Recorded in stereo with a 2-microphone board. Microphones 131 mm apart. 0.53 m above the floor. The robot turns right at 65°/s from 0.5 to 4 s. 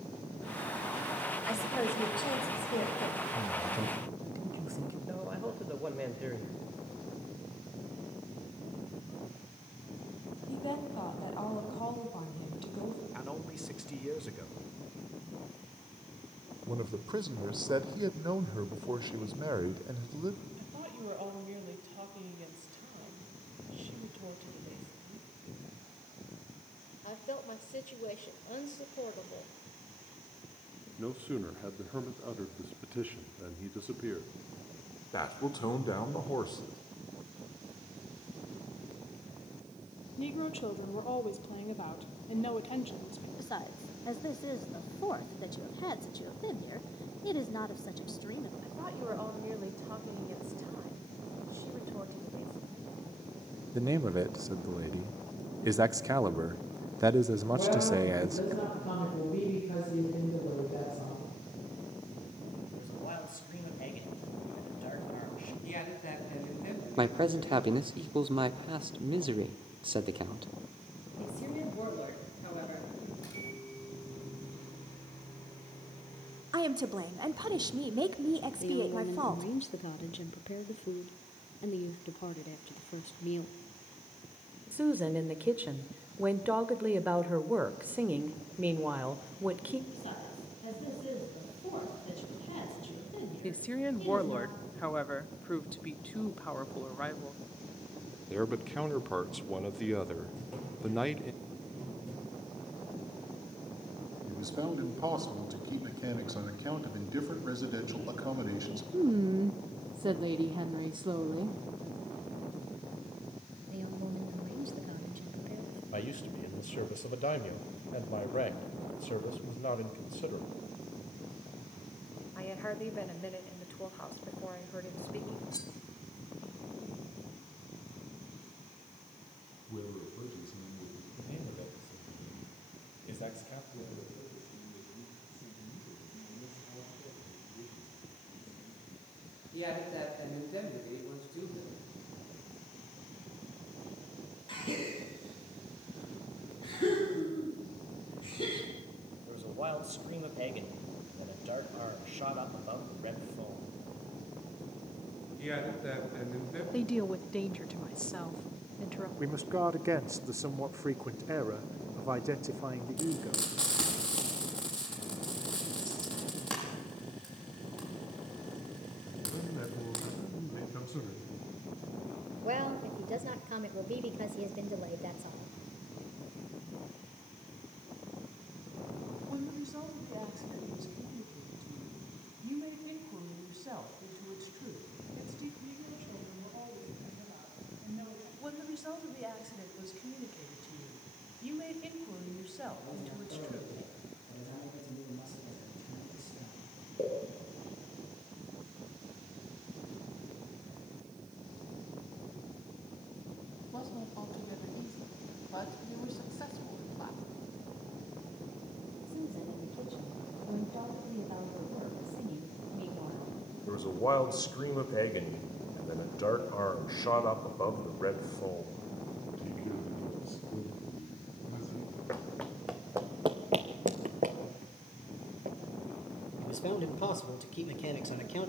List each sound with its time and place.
1.5 s a woman speaking: 10° right, 3 m; by 3.2 s 105° left, 3 m
3.3 s a man speaking: 20° left (ahead or behind), 2.5 m; by 5.0 s 25° right (ahead or behind), 2.5 m
5.1 s a man speaking: 10° right (ahead or behind), 2 m
10.5 s a woman speaking: 35° left (ahead or behind), 3.5 m
13.1 s a man speaking: centre (ahead or behind), 1.9 m
16.7 s a man speaking: 30° right (ahead or behind), 1.5 m
20.6 s a woman speaking: 65° right (ahead or behind), 2.5 m
27.0 s a woman speaking: 65° left (ahead or behind), 1.7 m
31.0 s a man speaking: 10° right (ahead or behind), 1.2 m
35.1 s a man speaking: 30° left (ahead or behind), 1.9 m
40.2 s a woman speaking: 45° left (ahead or behind), 1.4 m
43.4 s a woman speaking: 30° left (ahead or behind), 0.8 m
48.6 s a woman speaking: 20° right (ahead or behind), 2.5 m
53.7 s a man speaking: 25° right (ahead or behind), 0.7 m
57.5 s a woman speaking: 75° left (ahead or behind), 9 m
62.7 s a man speaking: 75° left (ahead or behind), 3.5 m
65.6 s a man speaking: 70° left (ahead or behind), 4.5 m
67.0 s a man speaking: 35° right (ahead or behind), 1.1 m
71.2 s a woman speaking: 55° left (ahead or behind), 7 m
73.2 s a microwave: 30° left (ahead or behind), 7.5 m
76.5 s a woman speaking: 30° right (ahead or behind), 1.2 m
78.6 s a woman speaking: 55° left (ahead or behind), 1.0 m
84.7 s a woman speaking: 15° right (ahead or behind), 1.5 m
89.9 s a woman speaking: 50° left (ahead or behind), 7 m
93.4 s a woman speaking: 10° left (ahead or behind), 0.8 m
98.3 s a man speaking: centre (ahead or behind), 1.0 m
100.3 s a drawer: centre (ahead or behind), 7 m
104.3 s a man speaking: 25° right (ahead or behind), 3 m
108.9 s a woman speaking: 35° right (ahead or behind), 0.8 m
113.7 s a woman speaking: 75° right (ahead or behind), 2.5 m
115.9 s a man speaking: 65° left (ahead or behind), 1.8 m
122.3 s a woman speaking: 15° left (ahead or behind), 1.7 m
125.5 s cutlery clinking: 30° left (ahead or behind), 1.7 m
129.7 s a man speaking: 40° left (ahead or behind), 4 m
131.2 s a man speaking: 60° left (ahead or behind), 3 m
133.7 s a man speaking: 45° left (ahead or behind), 10 m
139.5 s a man speaking: 30° left (ahead or behind), 8 m
144.5 s a gasp: 35° left (ahead or behind), 8.5 m
149.3 s a man speaking: 55° right (ahead or behind), 2.5 m
155.4 s a man speaking: 5° left (ahead or behind), 7 m
156.7 s a woman speaking: 5° left (ahead or behind), 0.8 m
159.2 s a man speaking: 20° right (ahead or behind), 0.9 m
163.0 s frying: 5° left (ahead or behind), 9 m
169.1 s a man speaking: 25° left (ahead or behind), 4 m
172.4 s a woman speaking: 65° right (ahead or behind), 1.9 m
179.3 s a woman speaking: 30° right (ahead or behind), 3.5 m
185.6 s a woman speaking: 70° right (ahead or behind), 5 m
188.4 s a woman speaking: 5° right (ahead or behind), 3.5 m
192.8 s a man speaking: 80° left, 7 m
197.0 s a pop: 60° left (ahead or behind), 5.5 m
203.6 s a woman speaking: 30° left (ahead or behind), 3.5 m
209.1 s a woman speaking: 50° right (ahead or behind), 4 m
213.7 s a man speaking: 30° left (ahead or behind), 2 m
219.3 s a man speaking: 55° left (ahead or behind), 7.5 m
222.1 s running footsteps: 20° left (ahead or behind), 1.8 m; by 225.6 s 80° right, 3.5 m
226.4 s a man speaking: 60° left (ahead or behind), 2 m